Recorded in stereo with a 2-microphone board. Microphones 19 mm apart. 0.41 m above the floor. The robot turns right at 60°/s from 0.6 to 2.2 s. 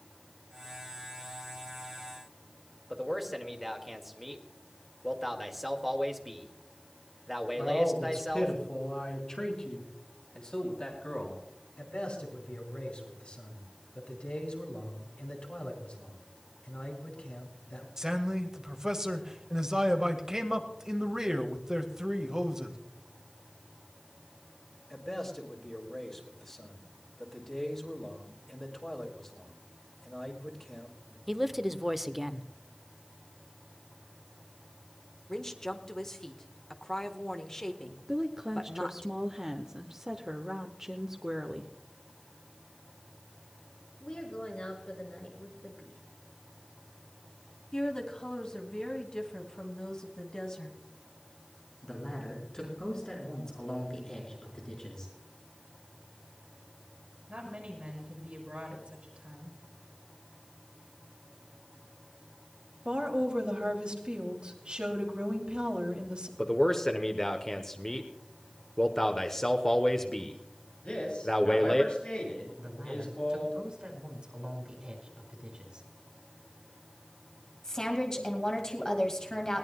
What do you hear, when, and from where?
2.9 s a man speaking: 5° right (ahead or behind), 1.8 m
7.6 s a man speaking: 40° left (ahead or behind), 5 m
10.3 s a man speaking: 50° left (ahead or behind), 3 m
11.8 s a man speaking: 75° left (ahead or behind), 5 m
18.0 s a man speaking: 25° right (ahead or behind), 1.9 m
24.9 s a man speaking: 20° left (ahead or behind), 2 m
31.3 s a man speaking: 10° right (ahead or behind), 0.8 m
35.3 s a woman speaking: 25° left (ahead or behind), 1.3 m
38.1 s a woman speaking: 25° right (ahead or behind), 0.9 m
44.0 s a woman speaking: 65° left (ahead or behind), 5 m
47.7 s a woman speaking: 40° left (ahead or behind), 2.5 m
51.8 s a man speaking: 35° left (ahead or behind), 5 m
57.3 s a woman speaking: 70° right (ahead or behind), 7.5 m
62.9 s a woman speaking: 60° right (ahead or behind), 2.5 m
66.4 s a man speaking: 20° left (ahead or behind), 1.1 m
70.8 s a man speaking: 65° left (ahead or behind), 8.5 m
72.6 s a man speaking: 50° right (ahead or behind), 5 m
77.6 s a woman speaking: 35° left (ahead or behind), 2.5 m